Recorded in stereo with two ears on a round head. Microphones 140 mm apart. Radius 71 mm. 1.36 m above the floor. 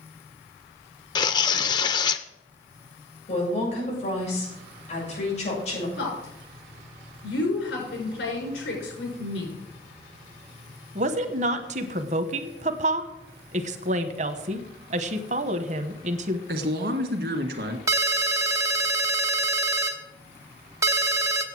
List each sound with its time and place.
1.1 s tearing paper: 25° left (ahead or behind), 0.5 m
3.3 s a woman speaking: 45° left (ahead or behind), 7.5 m
6.0 s a woman speaking: 90° left, 5.5 m
10.9 s a woman speaking: 45° right (ahead or behind), 0.9 m
16.5 s a man speaking: 65° right (ahead or behind), 1.7 m
17.9 s a ringtone: 20° right (ahead or behind), 0.9 m